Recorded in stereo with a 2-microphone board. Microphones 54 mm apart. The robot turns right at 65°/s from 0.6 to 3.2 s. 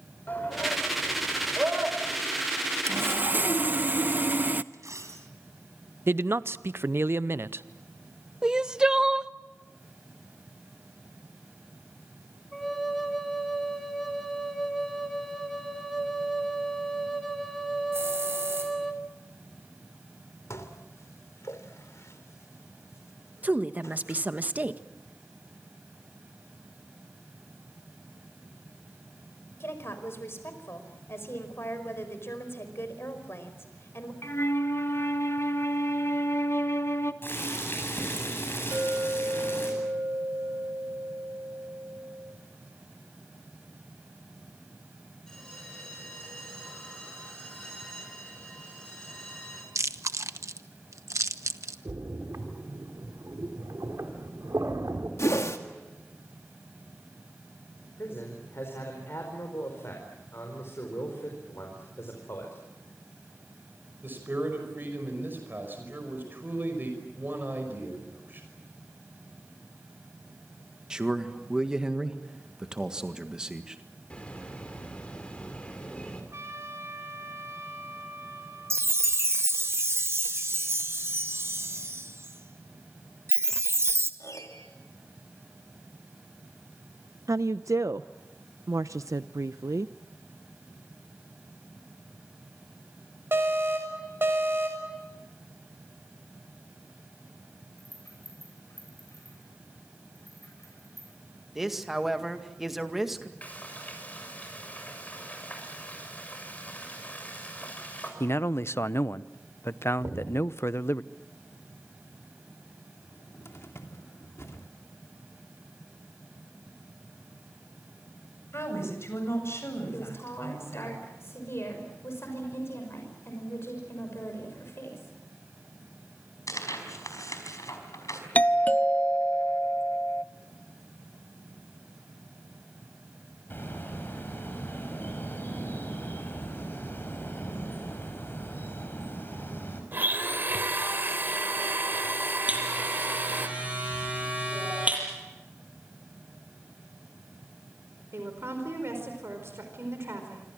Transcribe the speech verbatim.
They did not speak for nearly a minute. Please don't. Truly, there must be some mistake. Kennicott was respectful as he inquired whether the Germans had good airplanes and... has had an admirable effect on Mister Wilfrid Blunt as a poet. The spirit of freedom in this passenger was truly the one idea of the ocean. Sure, will you, Henry? The tall soldier beseeched. How do you do? Marcia said briefly. This, however, is a risk. He not only saw no one, but found that no further liberty. How is it you are not sure of that? He was tall, dark, severe, with something Indian-like and the rigid immobility of her face. They were promptly arrested for obstructing the traffic.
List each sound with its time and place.
0.3 s a shout: 35° left (ahead or behind), 5.5 m; by 2.2 s 65° right (ahead or behind), 5.5 m
2.9 s sawing: 55° right (ahead or behind), 0.6 m; by 4.6 s 35° right (ahead or behind), 0.6 m
4.7 s a dropped coin: 75° right (ahead or behind), 3 m
6.1 s a man speaking: 45° right (ahead or behind), 0.7 m
8.4 s crying: 10° right (ahead or behind), 0.6 m
12.5 s a flute: 5° left (ahead or behind), 2 m
17.9 s a hiss: 55° right (ahead or behind), 5.5 m
20.5 s dishes clattering: 65° left (ahead or behind), 2.5 m
23.4 s a woman speaking: 35° right (ahead or behind), 1.1 m
29.6 s a woman speaking: 45° left (ahead or behind), 4.5 m
34.2 s a flute: 55° left (ahead or behind), 1.2 m
37.2 s boiling: 45° left (ahead or behind), 9 m
38.7 s a clink: 55° right (ahead or behind), 6 m
45.3 s a bell: 15° left (ahead or behind), 7 m
49.8 s chewing: 65° right (ahead or behind), 1.2 m
51.9 s a splash: 85° right, 3 m
55.2 s a whoosh: 60° left (ahead or behind), 1.9 m
58.0 s a man speaking: 50° left (ahead or behind), 4.5 m
64.0 s a man speaking: 40° right (ahead or behind), 5 m
70.9 s a man speaking: 15° right (ahead or behind), 1.6 m
74.1 s a bird: 20° left (ahead or behind), 5 m
76.3 s a trumpet: 55° right (ahead or behind), 3.5 m
78.7 s a chime: 50° right (ahead or behind), 1.4 m
84.2 s a piano: 70° left (ahead or behind), 2.5 m
87.3 s a woman speaking: 75° right (ahead or behind), 0.6 m
93.3 s an alarm: 45° right (ahead or behind), 6.5 m
97.8 s a rattle: 85° left, 7.5 m
101.5 s a man speaking: 5° right (ahead or behind), 2.0 m
103.4 s frying: 25° left (ahead or behind), 7 m
108.2 s a man speaking: 55° left (ahead or behind), 0.7 m
110.0 s knocking: 55° right (ahead or behind), 4 m
113.0 s a cupboard door: 55° left (ahead or behind), 3 m
118.5 s a woman speaking: 55° left (ahead or behind), 8 m
119.9 s a woman speaking: 50° left (ahead or behind), 6 m
126.5 s tearing paper: 85° left, 5 m
128.3 s a doorbell: 30° left (ahead or behind), 1.0 m
133.5 s a bird: 35° left (ahead or behind), 5.5 m
139.9 s a blender: 40° right (ahead or behind), 2 m
142.5 s a buzzer: 25° right (ahead or behind), 7.5 m
148.1 s a woman speaking: 50° right (ahead or behind), 4.5 m